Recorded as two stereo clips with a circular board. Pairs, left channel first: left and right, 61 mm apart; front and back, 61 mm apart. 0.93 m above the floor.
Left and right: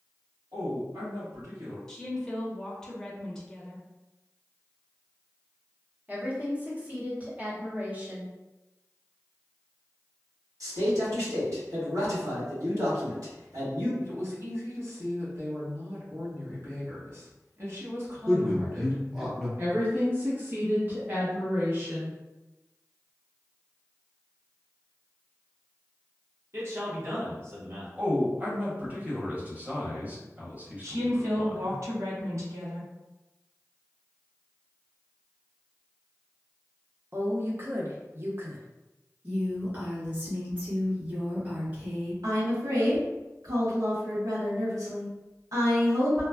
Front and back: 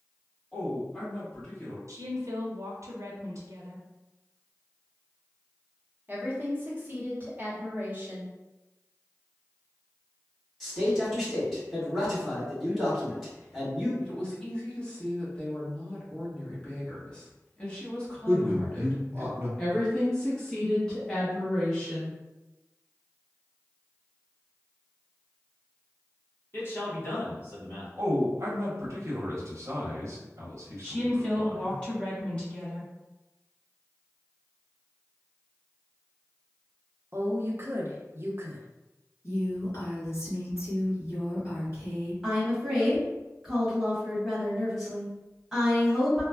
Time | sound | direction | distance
0.5 | a man speaking | 80° right | 1.9 m
1.9 | a woman speaking | 170° left | 0.7 m
6.1 | a woman speaking | 145° right | 0.9 m
10.6 | a man speaking | 85° right | 1.9 m
14.0 | a woman speaking | 65° right | 1.1 m
18.3 | a man speaking | 170° right | 0.8 m
19.6 | a woman speaking | 70° right | 0.8 m
26.5 | a man speaking | 45° right | 1.0 m
28.0 | a man speaking | 150° right | 1.0 m
30.8 | a woman speaking | 70° right | 1.4 m
37.1 | a woman speaking | 135° right | 0.6 m
39.2 | a woman speaking | 35° right | 1.9 m
42.2 | a woman speaking | 95° right | 1.5 m